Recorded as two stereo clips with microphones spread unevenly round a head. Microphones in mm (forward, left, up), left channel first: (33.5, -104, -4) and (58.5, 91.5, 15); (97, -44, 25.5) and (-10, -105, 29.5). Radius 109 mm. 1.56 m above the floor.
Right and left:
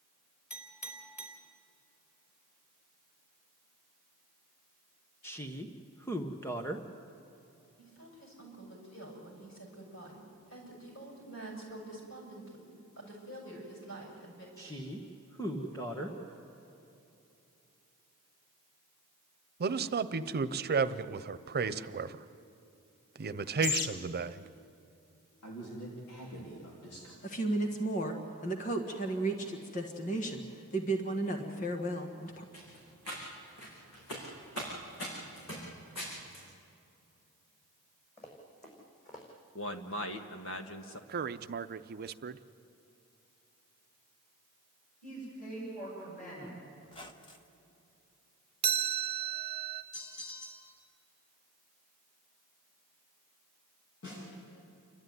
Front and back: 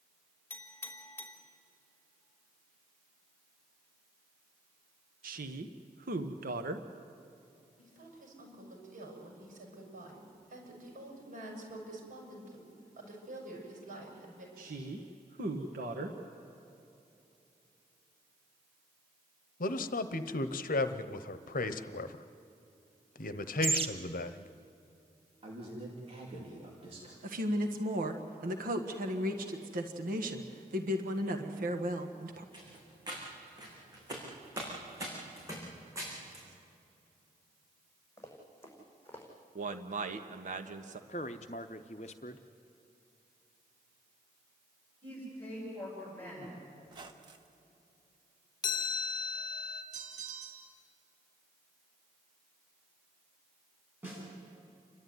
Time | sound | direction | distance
0.5 | a clink | 40° right | 3.5 m
5.2 | a woman speaking | straight behind | 1.1 m
7.8 | a woman speaking | 135° right | 6.5 m
14.6 | a woman speaking | 175° right | 1.4 m
19.6 | a man speaking | 40° left | 0.8 m
23.6 | a bird | 110° right | 1.4 m
25.4 | a man speaking | 110° right | 3 m
27.2 | a woman speaking | 155° right | 1.4 m
32.5 | footsteps | 95° right | 7.5 m
38.2 | running footsteps | 40° right | 6 m
39.5 | a man speaking | 135° right | 1.4 m
41.1 | a man speaking | 70° left | 0.6 m
45.0 | a man speaking | 45° right | 10 m
46.8 | a squeak | 155° right | 1.0 m
48.6 | a chime | 65° left | 1.1 m
49.9 | a bell | 140° right | 3 m
54.0 | a snare drum | 75° right | 10 m